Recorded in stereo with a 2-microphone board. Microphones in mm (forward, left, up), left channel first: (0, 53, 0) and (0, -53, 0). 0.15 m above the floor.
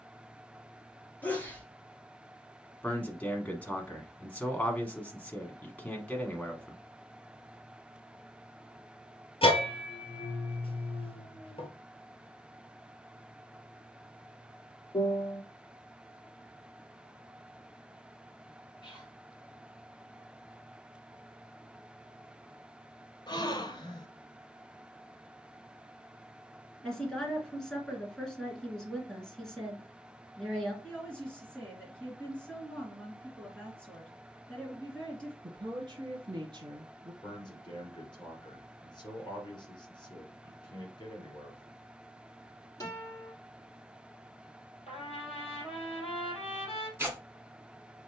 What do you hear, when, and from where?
1.2 s a sneeze: 15° left (ahead or behind), 1.9 m
2.8 s a man speaking: 15° left (ahead or behind), 1.0 m
9.4 s a bell: 60° left (ahead or behind), 1.0 m
14.9 s a piano: 55° left (ahead or behind), 0.9 m
18.8 s whispering: 45° left (ahead or behind), 2.5 m
23.3 s a gasp: 50° left (ahead or behind), 0.6 m
26.8 s a woman speaking: 5° left (ahead or behind), 2 m
30.8 s a woman speaking: 10° left (ahead or behind), 2.5 m
35.4 s a woman speaking: 50° right (ahead or behind), 1.8 m
37.2 s a man speaking: 45° left (ahead or behind), 2 m
42.8 s a guitar: 30° left (ahead or behind), 3.5 m
44.9 s a trumpet: 70° left (ahead or behind), 3.5 m
47.0 s tearing paper: 20° right (ahead or behind), 1.2 m